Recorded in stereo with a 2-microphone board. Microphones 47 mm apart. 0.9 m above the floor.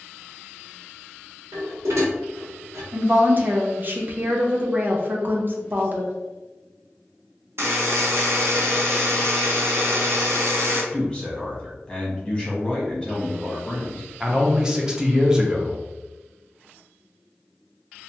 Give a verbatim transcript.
Involuntarily she peered over the rail for a glimpse of Baldur. Said Arthur, and you shall write and tell me of our friends. And only sixty years ago.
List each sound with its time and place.
1.5 s dishes clattering: 90° right, 1.0 m
2.9 s a woman speaking: 45° right (ahead or behind), 0.6 m
7.6 s a buzzer: 65° right (ahead or behind), 0.6 m
10.9 s a man speaking: 15° left (ahead or behind), 1.0 m
14.2 s a man speaking: 15° right (ahead or behind), 0.7 m